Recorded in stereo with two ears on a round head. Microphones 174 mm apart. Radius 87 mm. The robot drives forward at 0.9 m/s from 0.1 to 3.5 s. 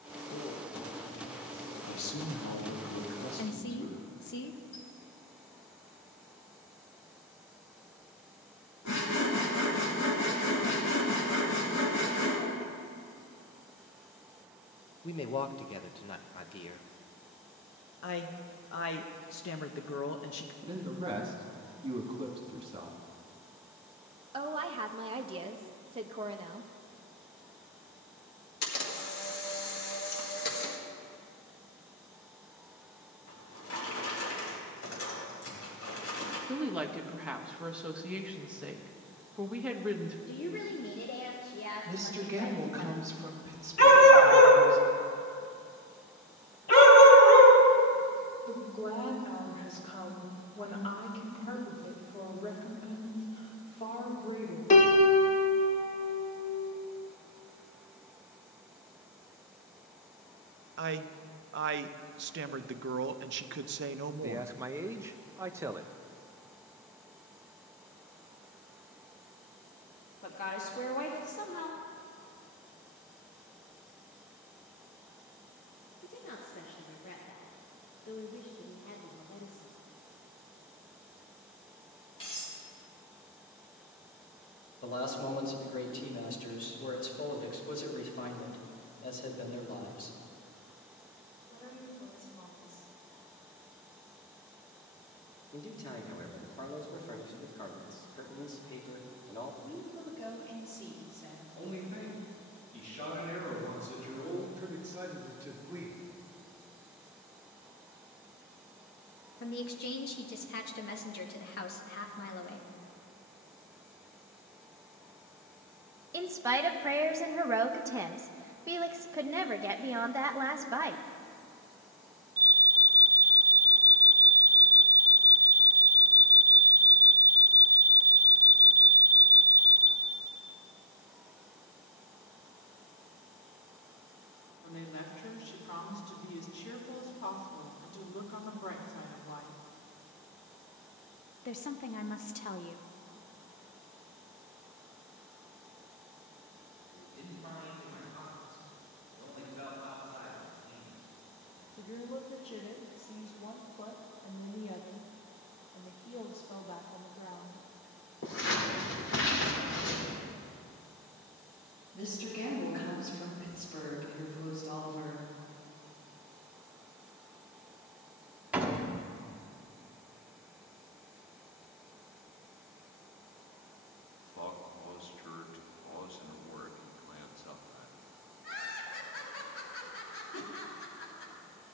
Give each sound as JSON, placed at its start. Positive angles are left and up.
{"t": 0.3, "sound": "a man speaking", "side_deg": 35, "distance_m": 1.0}
{"t": 1.8, "sound": "a man speaking", "side_deg": 75, "distance_m": 1.5}
{"t": 3.4, "sound": "a woman speaking", "side_deg": 65, "distance_m": 0.8}
{"t": 4.7, "sound": "a squeak", "side_deg": 50, "distance_m": 1.4}
{"t": 8.8, "sound": "sawing", "side_deg": 70, "distance_m": 3.0}
{"t": 15.0, "sound": "a man speaking", "side_deg": 25, "distance_m": 0.6}
{"t": 18.0, "sound": "a man speaking", "side_deg": 70, "distance_m": 0.6}
{"t": 20.6, "sound": "a man speaking", "side_deg": -25, "distance_m": 1.8}
{"t": 24.3, "sound": "a woman speaking", "side_deg": -25, "distance_m": 0.7}
{"t": 28.6, "sound": "a camera shutter", "side_deg": 50, "distance_m": 1.6}
{"t": 33.3, "sound": "a drawer", "side_deg": 80, "distance_m": 4.0}
{"t": 36.5, "sound": "a woman speaking", "side_deg": -5, "distance_m": 1.1}
{"t": 40.3, "sound": "a woman speaking", "side_deg": 50, "distance_m": 0.9}
{"t": 41.9, "sound": "a woman speaking", "side_deg": -15, "distance_m": 1.9}
{"t": 43.8, "sound": "a dog barking", "side_deg": 50, "distance_m": 3.0}
{"t": 48.5, "sound": "a woman speaking", "side_deg": 30, "distance_m": 2.5}
{"t": 54.7, "sound": "a piano", "side_deg": 40, "distance_m": 0.9}
{"t": 60.8, "sound": "a man speaking", "side_deg": -60, "distance_m": 0.5}
{"t": 64.2, "sound": "a man speaking", "side_deg": -15, "distance_m": 0.6}
{"t": 70.2, "sound": "a woman speaking", "side_deg": 40, "distance_m": 1.4}
{"t": 76.0, "sound": "a woman speaking", "side_deg": 40, "distance_m": 1.1}
{"t": 82.2, "sound": "cutlery clinking", "side_deg": 30, "distance_m": 4.5}
{"t": 84.8, "sound": "a man speaking", "side_deg": 45, "distance_m": 2.5}
{"t": 91.5, "sound": "a woman speaking", "side_deg": 30, "distance_m": 4.5}
{"t": 95.5, "sound": "a man speaking", "side_deg": 20, "distance_m": 1.8}
{"t": 99.6, "sound": "a woman speaking", "side_deg": 15, "distance_m": 3.0}
{"t": 101.5, "sound": "a man speaking", "side_deg": 35, "distance_m": 6.0}
{"t": 104.6, "sound": "a man speaking", "side_deg": -10, "distance_m": 3.0}
{"t": 109.4, "sound": "a woman speaking", "side_deg": 55, "distance_m": 1.4}
{"t": 116.1, "sound": "a woman speaking", "side_deg": -15, "distance_m": 0.8}
{"t": 122.4, "sound": "an alarm", "side_deg": -5, "distance_m": 3.5}
{"t": 134.6, "sound": "a woman speaking", "side_deg": 55, "distance_m": 2.5}
{"t": 141.4, "sound": "a woman speaking", "side_deg": 40, "distance_m": 0.6}
{"t": 146.9, "sound": "a man speaking", "side_deg": 35, "distance_m": 3.0}
{"t": 151.8, "sound": "a woman speaking", "side_deg": 30, "distance_m": 0.9}
{"t": 158.2, "sound": "scissors", "side_deg": 65, "distance_m": 2.5}
{"t": 161.9, "sound": "a woman speaking", "side_deg": 45, "distance_m": 4.5}
{"t": 168.5, "sound": "a door slam", "side_deg": -5, "distance_m": 1.5}
{"t": 174.2, "sound": "a man speaking", "side_deg": 70, "distance_m": 1.4}
{"t": 178.4, "sound": "laughter", "side_deg": 75, "distance_m": 5.0}
{"t": 180.3, "sound": "a whoosh", "side_deg": 65, "distance_m": 1.3}